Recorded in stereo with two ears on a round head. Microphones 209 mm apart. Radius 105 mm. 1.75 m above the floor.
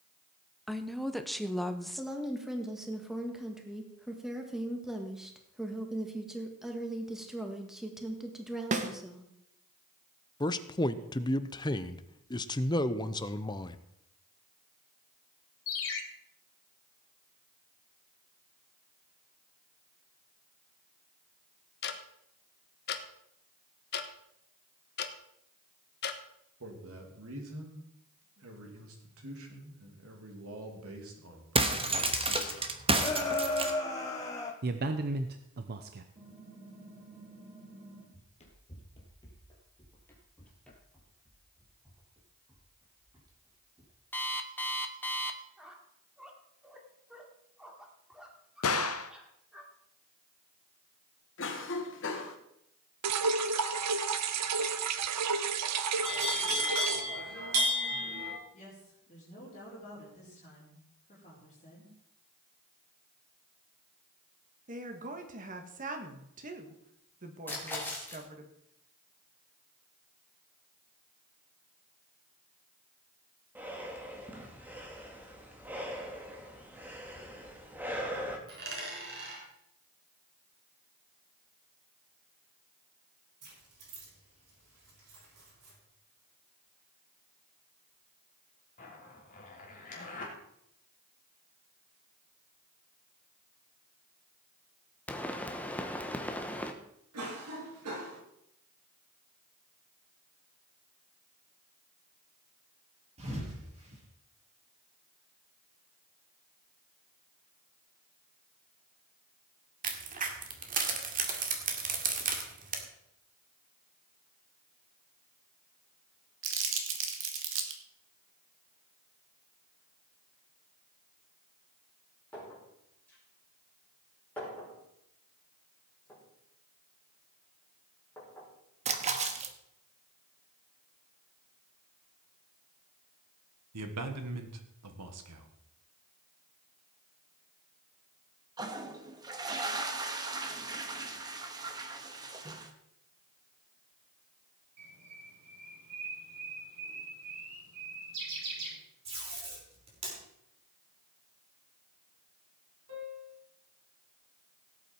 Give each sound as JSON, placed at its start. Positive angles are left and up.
{"t": 0.7, "sound": "a woman speaking", "side_deg": 0, "distance_m": 1.0}
{"t": 2.0, "sound": "a woman speaking", "side_deg": 0, "distance_m": 1.7}
{"t": 8.7, "sound": "a snare drum", "side_deg": -35, "distance_m": 1.2}
{"t": 10.4, "sound": "a man speaking", "side_deg": 20, "distance_m": 0.6}
{"t": 15.7, "sound": "a ringtone", "side_deg": 65, "distance_m": 2.0}
{"t": 21.8, "sound": "ticking", "side_deg": 50, "distance_m": 1.1}
{"t": 26.6, "sound": "a man speaking", "side_deg": -70, "distance_m": 2.5}
{"t": 31.6, "sound": "breaking glass", "side_deg": -25, "distance_m": 1.1}
{"t": 33.0, "sound": "a shout", "side_deg": 15, "distance_m": 1.2}
{"t": 34.6, "sound": "a man speaking", "side_deg": -45, "distance_m": 0.8}
{"t": 36.1, "sound": "typing on a keyboard", "side_deg": -45, "distance_m": 4.5}
{"t": 38.1, "sound": "running footsteps", "side_deg": 35, "distance_m": 3.0}
{"t": 44.1, "sound": "an alarm clock", "side_deg": 10, "distance_m": 1.1}
{"t": 45.6, "sound": "a squeak", "side_deg": -5, "distance_m": 1.9}
{"t": 48.6, "sound": "a gunshot", "side_deg": 65, "distance_m": 0.6}
{"t": 51.4, "sound": "a cough", "side_deg": 60, "distance_m": 2.0}
{"t": 53.0, "sound": "dripping", "side_deg": -80, "distance_m": 0.7}
{"t": 56.0, "sound": "a bell", "side_deg": -85, "distance_m": 5.0}
{"t": 58.5, "sound": "a woman speaking", "side_deg": 30, "distance_m": 4.0}
{"t": 64.7, "sound": "a woman speaking", "side_deg": -40, "distance_m": 1.8}
{"t": 67.5, "sound": "a splash", "side_deg": 10, "distance_m": 3.0}
{"t": 73.5, "sound": "breathing", "side_deg": -10, "distance_m": 1.8}
{"t": 78.5, "sound": "a dropped coin", "side_deg": -50, "distance_m": 5.0}
{"t": 83.4, "sound": "keys jangling", "side_deg": -80, "distance_m": 6.5}
{"t": 88.8, "sound": "a zipper", "side_deg": 35, "distance_m": 3.0}
{"t": 95.1, "sound": "a pop", "side_deg": 5, "distance_m": 1.1}
{"t": 97.1, "sound": "a cough", "side_deg": -80, "distance_m": 4.0}
{"t": 103.2, "sound": "a thud", "side_deg": -30, "distance_m": 4.5}
{"t": 109.8, "sound": "a crack", "side_deg": -40, "distance_m": 2.0}
{"t": 116.4, "sound": "crumpling", "side_deg": -60, "distance_m": 2.0}
{"t": 122.3, "sound": "a clink", "side_deg": 5, "distance_m": 5.0}
{"t": 128.8, "sound": "a splash", "side_deg": -30, "distance_m": 1.2}
{"t": 133.7, "sound": "a man speaking", "side_deg": -80, "distance_m": 1.8}
{"t": 138.6, "sound": "a toilet flushing", "side_deg": -20, "distance_m": 1.2}
{"t": 144.8, "sound": "a bird", "side_deg": -85, "distance_m": 8.0}
{"t": 149.1, "sound": "tape being pulled", "side_deg": -25, "distance_m": 5.5}
{"t": 152.9, "sound": "a piano", "side_deg": -65, "distance_m": 9.0}